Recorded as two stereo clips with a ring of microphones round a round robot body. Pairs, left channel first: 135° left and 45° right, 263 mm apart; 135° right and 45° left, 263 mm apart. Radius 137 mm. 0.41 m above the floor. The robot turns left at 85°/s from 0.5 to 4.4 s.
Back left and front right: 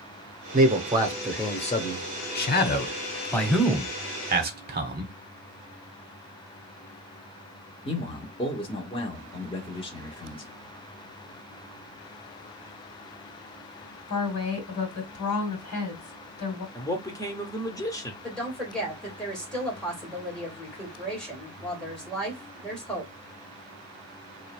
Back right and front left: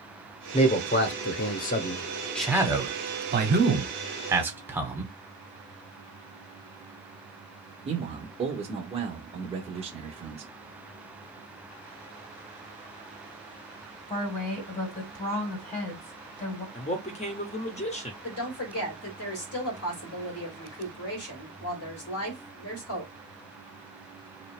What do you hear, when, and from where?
0.5 s a man speaking: 75° right, 0.9 m; by 2.0 s 155° left, 0.9 m
2.4 s a man speaking: 140° left, 1.1 m; by 5.1 s 30° right, 1.1 m
7.8 s a man speaking: 85° left, 0.8 m
14.1 s a woman speaking: 160° left, 2 m
16.8 s a man speaking: 165° right, 1.0 m
18.2 s a woman speaking: 140° right, 2 m